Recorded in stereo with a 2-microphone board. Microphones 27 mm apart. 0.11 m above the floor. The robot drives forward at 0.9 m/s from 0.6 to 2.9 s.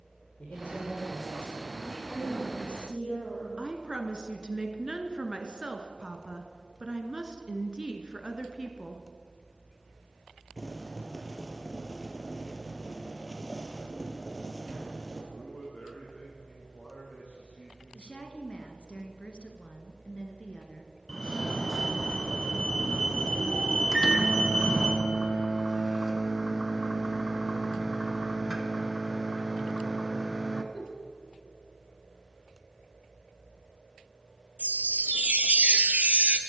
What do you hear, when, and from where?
0.4 s a man speaking: 65° left (ahead or behind), 6 m; by 1.7 s 75° left (ahead or behind), 5.5 m
1.8 s a woman speaking: 40° left (ahead or behind), 6.5 m; by 3.5 s 45° left (ahead or behind), 6 m
3.6 s a woman speaking: 30° right (ahead or behind), 1.3 m
10.6 s boiling: 15° left (ahead or behind), 2 m
15.3 s a man speaking: 70° left (ahead or behind), 5.5 m
17.9 s a woman speaking: 40° left (ahead or behind), 1.6 m
21.1 s a fire alarm: 15° left (ahead or behind), 2.5 m
23.9 s a microwave: 20° right (ahead or behind), 1.0 m
30.7 s a giggle: 30° left (ahead or behind), 2 m
34.6 s a chime: 65° right (ahead or behind), 0.9 m